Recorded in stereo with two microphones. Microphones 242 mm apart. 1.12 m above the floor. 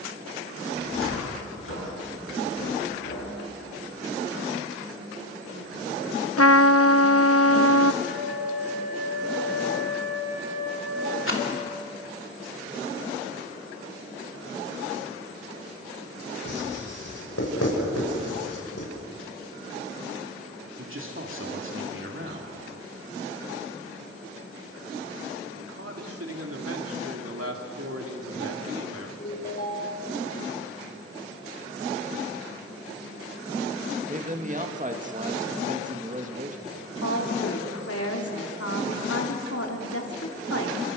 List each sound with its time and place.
0.7 s a cupboard door: 60° left (ahead or behind), 7.5 m
6.4 s a trumpet: 70° left (ahead or behind), 0.7 m
8.0 s a flute: 70° left (ahead or behind), 9 m
11.3 s a rattle: 60° left (ahead or behind), 3 m
16.4 s writing: 85° left, 6.5 m
20.8 s a man speaking: 55° right (ahead or behind), 2.5 m
25.6 s a man speaking: 70° right (ahead or behind), 3 m
29.2 s a ringtone: 40° left (ahead or behind), 4 m
34.1 s a man speaking: 30° right (ahead or behind), 1.8 m
37.0 s a woman speaking: 75° left (ahead or behind), 3.5 m